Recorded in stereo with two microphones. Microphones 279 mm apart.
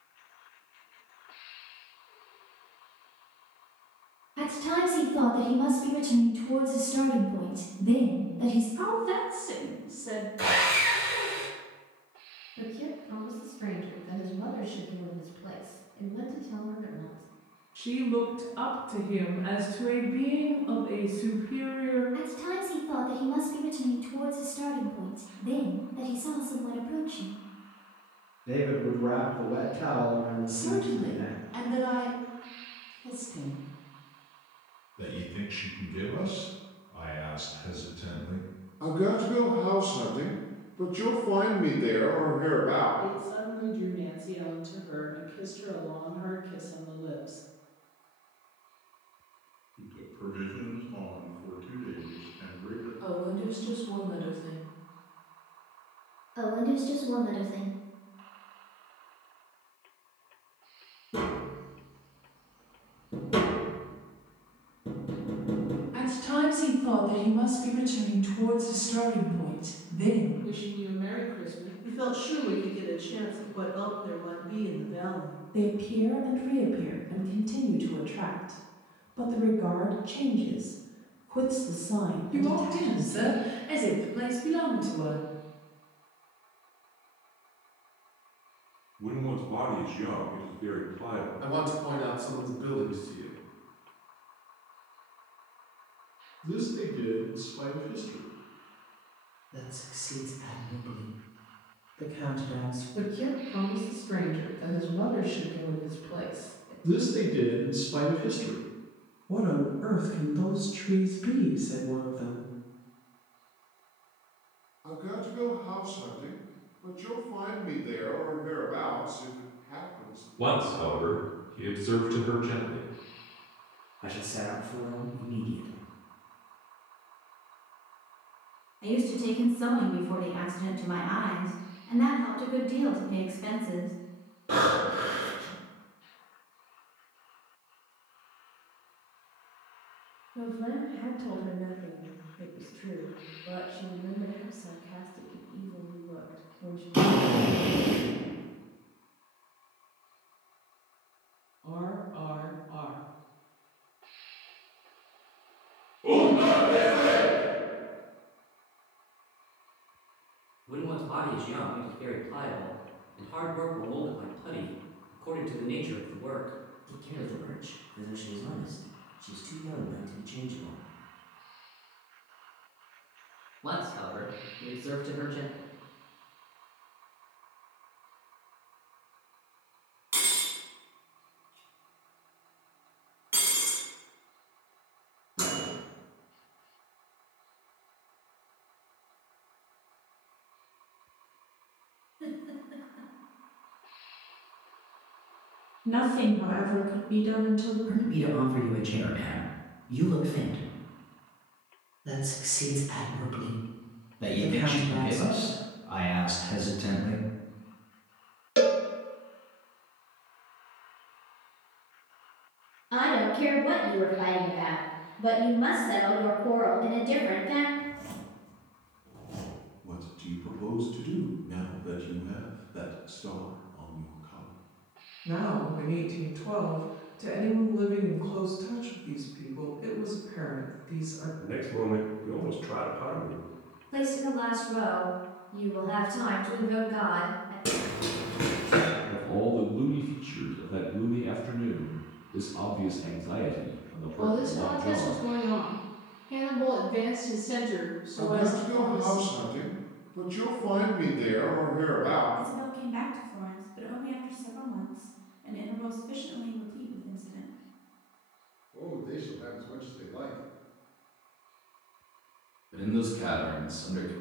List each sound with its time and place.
4.4 s a woman speaking: 20° left (ahead or behind), 1.6 m
8.8 s a woman speaking: 20° right (ahead or behind), 1.6 m
10.4 s sawing: 40° right (ahead or behind), 1.7 m
12.6 s a woman speaking: 25° right (ahead or behind), 1.7 m
17.8 s a woman speaking: 10° right (ahead or behind), 1.7 m
22.1 s a woman speaking: 5° left (ahead or behind), 1.2 m
28.5 s a man speaking: 10° left (ahead or behind), 1.7 m
30.5 s a woman speaking: 20° left (ahead or behind), 1.1 m
35.0 s a man speaking: 25° right (ahead or behind), 2.0 m
38.8 s a man speaking: 10° right (ahead or behind), 1.8 m
43.0 s a woman speaking: 25° left (ahead or behind), 1.1 m
49.8 s a man speaking: centre (ahead or behind), 1.9 m
53.0 s a woman speaking: 10° left (ahead or behind), 1.1 m
56.4 s a woman speaking: 35° right (ahead or behind), 1.7 m
61.1 s tapping: 20° left (ahead or behind), 0.6 m
65.9 s a woman speaking: 5° left (ahead or behind), 1.7 m
70.4 s a woman speaking: 20° right (ahead or behind), 1.5 m
71.8 s a woman speaking: 20° left (ahead or behind), 1.5 m
75.5 s a woman speaking: 30° right (ahead or behind), 1.6 m
82.3 s a woman speaking: centre (ahead or behind), 2.0 m
89.0 s a man speaking: 25° right (ahead or behind), 1.1 m
91.4 s a man speaking: 45° right (ahead or behind), 1.6 m
96.4 s a man speaking: 10° right (ahead or behind), 1.8 m
99.5 s a woman speaking: 40° left (ahead or behind), 2.0 m
102.9 s a woman speaking: 25° left (ahead or behind), 1.7 m
106.8 s a man speaking: 5° right (ahead or behind), 1.7 m
109.3 s a woman speaking: centre (ahead or behind), 1.7 m
114.8 s a man speaking: 10° right (ahead or behind), 1.2 m
120.4 s a man speaking: 40° right (ahead or behind), 1.9 m
124.0 s a man speaking: 25° right (ahead or behind), 1.4 m
128.8 s a woman speaking: 10° left (ahead or behind), 1.7 m
134.5 s breathing: 65° right (ahead or behind), 1.8 m
140.3 s a woman speaking: 5° left (ahead or behind), 1.7 m
146.9 s a drill: 5° right (ahead or behind), 1.1 m
151.6 s a woman speaking: 20° right (ahead or behind), 1.5 m
156.0 s a shout: 10° right (ahead or behind), 1.0 m
160.7 s a man speaking: centre (ahead or behind), 1.8 m
166.9 s a man speaking: 10° right (ahead or behind), 1.4 m
173.6 s a man speaking: 15° right (ahead or behind), 1.1 m
180.1 s cutlery clinking: 10° right (ahead or behind), 0.6 m
185.4 s a microwave: 15° right (ahead or behind), 1.1 m
192.2 s a giggle: 50° right (ahead or behind), 1.8 m
195.8 s a woman speaking: 30° right (ahead or behind), 1.5 m
197.9 s a man speaking: centre (ahead or behind), 1.5 m
202.1 s a woman speaking: 50° right (ahead or behind), 1.8 m
204.2 s a man speaking: 5° left (ahead or behind), 1.0 m
208.6 s a cowbell: 50° left (ahead or behind), 0.7 m
212.9 s a woman speaking: 20° left (ahead or behind), 1.4 m
217.8 s a zipper: 10° right (ahead or behind), 1.4 m
219.8 s a man speaking: 20° right (ahead or behind), 1.4 m
225.2 s a woman speaking: 10° right (ahead or behind), 1.6 m
231.4 s a man speaking: 5° left (ahead or behind), 1.4 m
233.9 s a woman speaking: 30° right (ahead or behind), 1.5 m
237.7 s running footsteps: 55° left (ahead or behind), 0.8 m; by 238.9 s 60° left (ahead or behind), 1.1 m
239.1 s a man speaking: 20° right (ahead or behind), 2.0 m
244.2 s a woman speaking: 15° left (ahead or behind), 1.1 m
248.2 s a man speaking: 35° right (ahead or behind), 1.3 m
252.4 s a woman speaking: 30° right (ahead or behind), 1.5 m
258.7 s a man speaking: 5° left (ahead or behind), 1.4 m
262.7 s a man speaking: 45° right (ahead or behind), 1.9 m